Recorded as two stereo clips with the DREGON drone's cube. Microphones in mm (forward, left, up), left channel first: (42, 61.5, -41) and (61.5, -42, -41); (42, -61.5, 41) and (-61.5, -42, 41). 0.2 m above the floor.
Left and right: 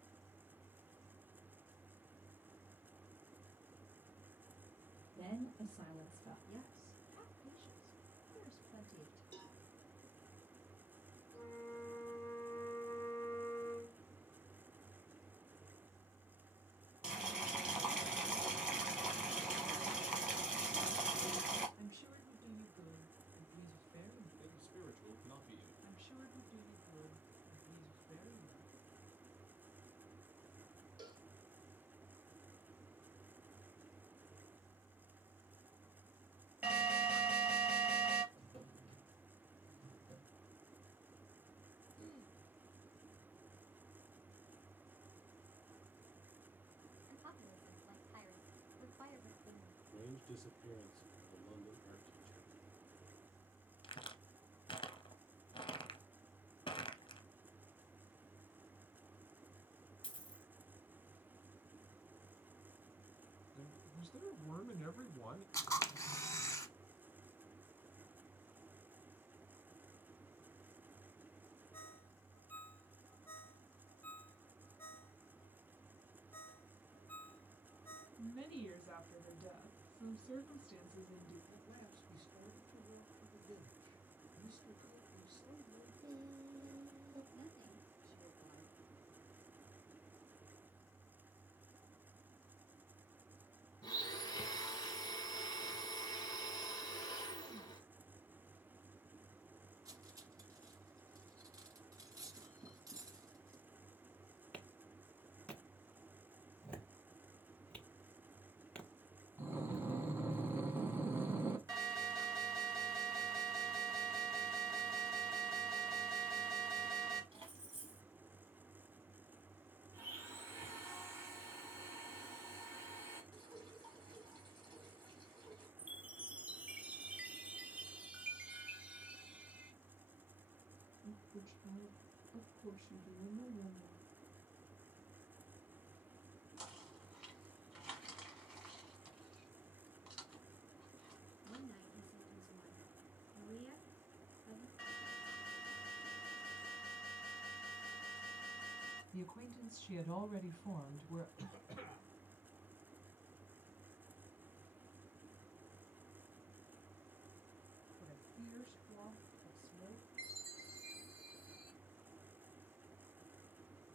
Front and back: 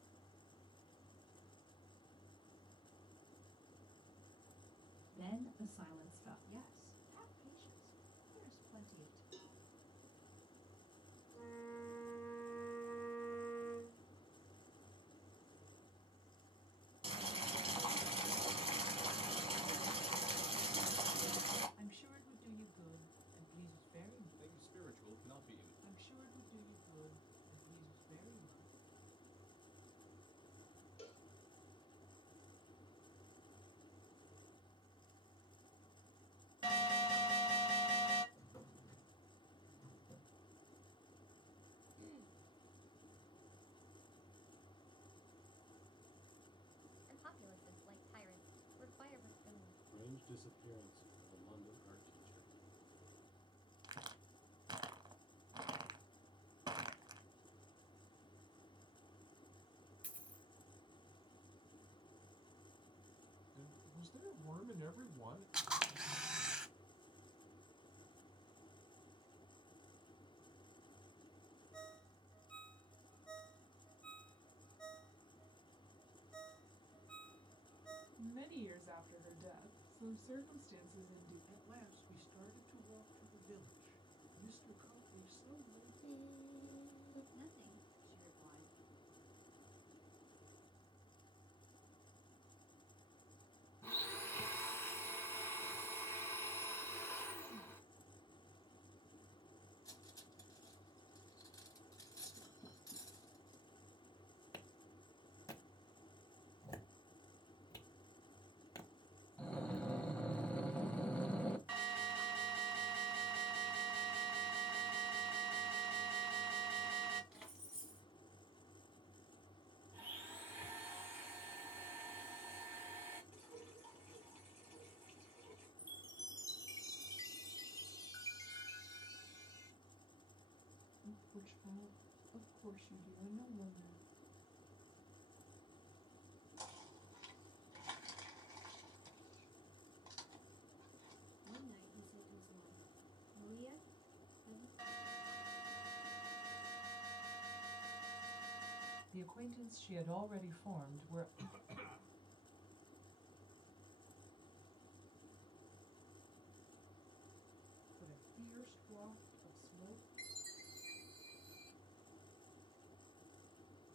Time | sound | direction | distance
5.1 | a woman speaking | 125° right | 3 m
6.5 | a woman speaking | 150° right | 2.0 m
9.3 | a cowbell | 125° right | 2 m
11.3 | a flute | 50° left | 0.7 m
17.0 | boiling | 160° right | 1.4 m
21.8 | a woman speaking | 125° right | 1.8 m
24.4 | a man speaking | 130° right | 1.5 m
25.8 | a woman speaking | 150° right | 2.5 m
31.0 | a cowbell | 30° right | 1.0 m
36.6 | an alarm | 150° right | 3 m
38.3 | a drawer | 70° right | 1.3 m
42.0 | throat clearing | straight behind | 0.7 m
47.1 | a woman speaking | 80° right | 1.1 m
49.9 | a man speaking | 15° left | 1.9 m
53.8 | a crack | 125° left | 0.6 m
60.0 | a dropped coin | 65° left | 1.0 m
63.5 | a man speaking | 175° right | 1.3 m
65.5 | a camera shutter | 90° left | 0.6 m
71.7 | a ringtone | 65° left | 0.6 m
78.2 | a woman speaking | 155° right | 1.9 m
81.5 | a man speaking | 120° right | 2.5 m
86.0 | singing | 25° right | 0.7 m
87.3 | a woman speaking | 130° right | 2.5 m
93.8 | a blender | 50° left | 0.9 m
99.8 | cutlery clinking | 50° right | 1.0 m
104.5 | a clap | 25° left | 1.0 m
109.4 | breathing | 70° right | 0.9 m
111.7 | an alarm | 125° right | 3 m
117.3 | keys jangling | 110° right | 2 m
119.9 | a blender | 130° right | 1.6 m
123.3 | dripping | 120° right | 3 m
125.8 | a chime | 15° right | 0.5 m
131.0 | a woman speaking | 115° right | 1.4 m
136.6 | knocking | 160° right | 1.6 m
141.4 | a woman speaking | 160° right | 1.8 m
144.8 | an alarm | 150° right | 3 m
149.1 | a woman speaking | 145° left | 1.2 m
151.4 | a cough | 130° right | 2.5 m
158.0 | a woman speaking | 145° right | 3.5 m
160.2 | a chime | 145° right | 3 m